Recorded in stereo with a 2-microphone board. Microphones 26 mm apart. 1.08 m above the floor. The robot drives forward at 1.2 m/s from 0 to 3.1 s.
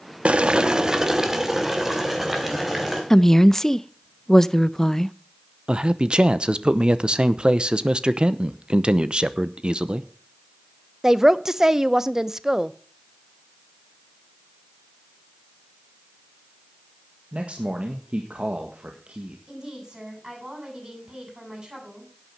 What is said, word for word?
"Come here and see," was the reply. "A happy chance has put me at the same place as Mister Kenton," continued Shepherd easily. "They wrote to say you wasn't in school." Next morning he called for the key. "Indeed, sir, I've already been paid for my trouble."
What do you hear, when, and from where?
0.2 s boiling: 60° right (ahead or behind), 0.8 m; by 3.0 s 10° right (ahead or behind), 3.5 m
3.1 s a woman speaking: 15° left (ahead or behind), 0.5 m
5.7 s a man speaking: 35° right (ahead or behind), 0.8 m
11.0 s a woman speaking: 15° right (ahead or behind), 0.6 m
17.3 s a man speaking: 50° right (ahead or behind), 1.6 m
19.5 s a woman speaking: 35° right (ahead or behind), 8 m